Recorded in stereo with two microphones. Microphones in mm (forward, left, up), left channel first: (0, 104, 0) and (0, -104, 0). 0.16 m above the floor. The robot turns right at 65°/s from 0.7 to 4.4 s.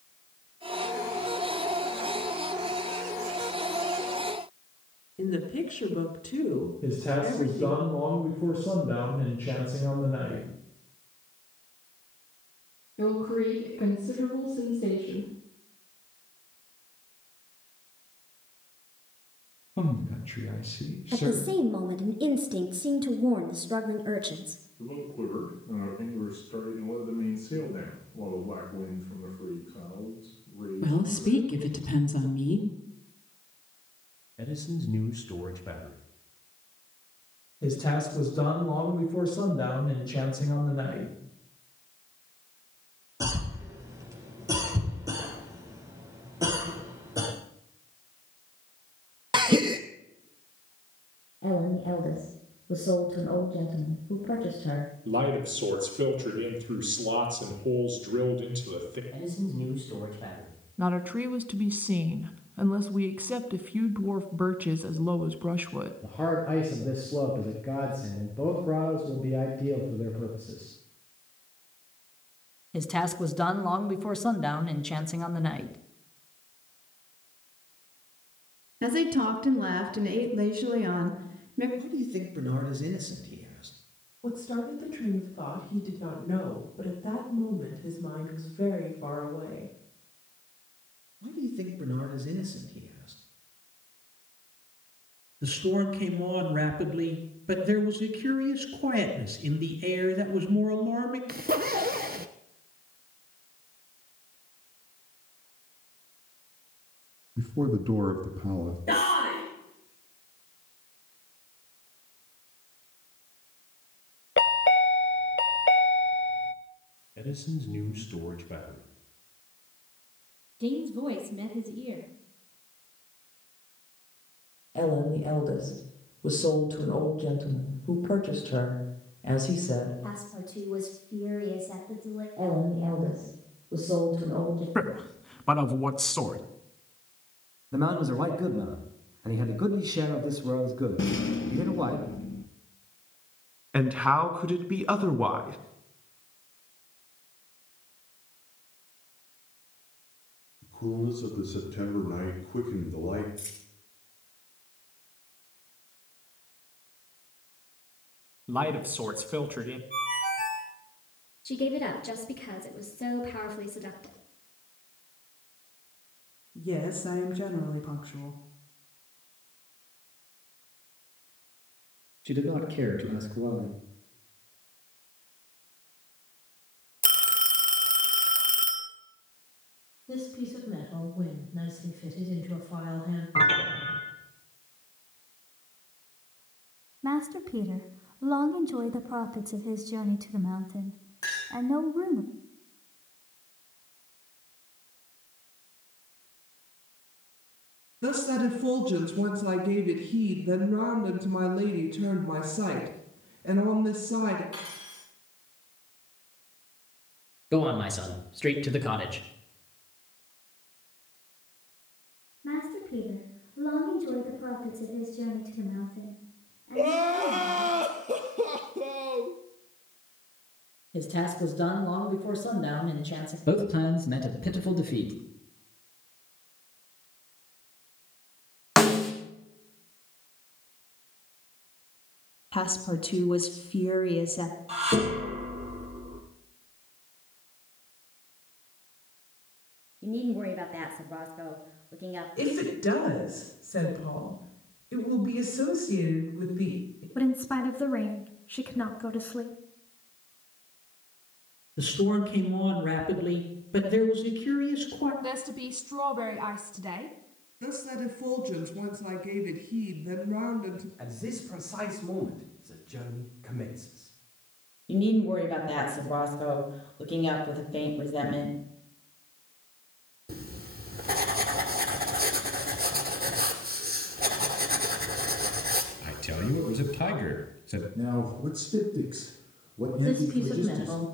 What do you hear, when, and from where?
5.2 s a woman speaking: 40° left (ahead or behind), 2 m
6.8 s a man speaking: 10° left (ahead or behind), 3.5 m
13.0 s a woman speaking: 60° left (ahead or behind), 4 m
19.8 s a man speaking: 30° left (ahead or behind), 3.5 m
21.1 s a woman speaking: 20° right (ahead or behind), 2 m
24.8 s a man speaking: 30° left (ahead or behind), 9.5 m
30.8 s a woman speaking: 40° left (ahead or behind), 2 m
34.4 s a man speaking: 15° left (ahead or behind), 3 m
37.6 s a man speaking: 20° left (ahead or behind), 7.5 m
43.2 s a cough: 15° right (ahead or behind), 4.5 m
49.3 s a gasp: 25° right (ahead or behind), 1.0 m
51.4 s a woman speaking: 65° left (ahead or behind), 4 m
55.0 s a man speaking: 65° right (ahead or behind), 4 m
59.1 s a man speaking: 25° left (ahead or behind), 9.5 m
60.8 s a woman speaking: 10° right (ahead or behind), 1.1 m
66.0 s a man speaking: 10° left (ahead or behind), 3 m
72.7 s a man speaking: 5° left (ahead or behind), 1.0 m
78.8 s a woman speaking: 45° right (ahead or behind), 2 m
81.8 s a man speaking: 60° right (ahead or behind), 4 m
84.2 s a woman speaking: 40° left (ahead or behind), 6 m
91.2 s a man speaking: 70° right (ahead or behind), 3.5 m
95.4 s a man speaking: 50° right (ahead or behind), 2.5 m
101.3 s a zipper: 45° right (ahead or behind), 0.8 m
107.4 s a man speaking: 25° right (ahead or behind), 1.5 m
108.9 s a shout: 50° left (ahead or behind), 7.5 m
114.4 s a chime: 65° left (ahead or behind), 0.8 m
117.2 s a man speaking: 55° left (ahead or behind), 3.5 m
120.6 s a woman speaking: 25° right (ahead or behind), 3 m
124.8 s a woman speaking: 35° left (ahead or behind), 5.5 m
130.0 s a woman speaking: 20° left (ahead or behind), 5.5 m
132.4 s a woman speaking: 25° right (ahead or behind), 8 m
134.8 s a man speaking: centre (ahead or behind), 1.2 m
137.7 s a man speaking: 20° right (ahead or behind), 1.8 m
141.0 s a rattle: 70° left (ahead or behind), 1.4 m
143.7 s a man speaking: 5° right (ahead or behind), 1.5 m
150.6 s a man speaking: 55° left (ahead or behind), 5 m
153.4 s a dropped coin: 65° left (ahead or behind), 3.5 m
158.5 s a man speaking: 10° right (ahead or behind), 1.4 m
159.9 s a ringtone: 40° left (ahead or behind), 9.5 m
161.4 s a woman speaking: 50° left (ahead or behind), 3.5 m
166.6 s a woman speaking: 25° left (ahead or behind), 2.5 m
172.2 s a man speaking: 65° right (ahead or behind), 4 m
177.0 s a phone ringing: 40° right (ahead or behind), 1.0 m
180.1 s a woman speaking: 15° left (ahead or behind), 5.5 m
183.3 s a piano: 30° left (ahead or behind), 1.8 m
187.0 s a woman speaking: 15° right (ahead or behind), 1.0 m
191.2 s a clink: 20° left (ahead or behind), 8.5 m
198.0 s a woman speaking: 65° right (ahead or behind), 3.5 m
204.5 s cutlery clinking: 20° right (ahead or behind), 8.5 m
207.5 s a man speaking: centre (ahead or behind), 3 m
212.4 s a woman speaking: 75° left (ahead or behind), 7 m
216.8 s crying: 35° right (ahead or behind), 1.7 m
220.9 s a man speaking: 65° left (ahead or behind), 5 m
223.5 s a man speaking: 45° left (ahead or behind), 3 m
228.8 s a snare drum: centre (ahead or behind), 3 m
232.5 s a woman speaking: 25° left (ahead or behind), 1.5 m
234.7 s dishes clattering: 30° right (ahead or behind), 3 m
240.0 s a woman speaking: 10° right (ahead or behind), 2.5 m
242.4 s a woman speaking: 80° left, 7 m
247.2 s a woman speaking: 10° left (ahead or behind), 2.0 m
251.8 s a man speaking: 65° left (ahead or behind), 3 m
255.2 s a woman speaking: 20° right (ahead or behind), 1.3 m
257.6 s a woman speaking: 45° right (ahead or behind), 2.5 m
261.0 s a man speaking: centre (ahead or behind), 7 m
264.9 s a woman speaking: 25° left (ahead or behind), 5 m
270.3 s writing: 50° right (ahead or behind), 1.6 m
276.0 s a man speaking: 50° left (ahead or behind), 3 m
277.9 s a man speaking: 25° right (ahead or behind), 9.5 m
280.0 s a woman speaking: 10° left (ahead or behind), 7 m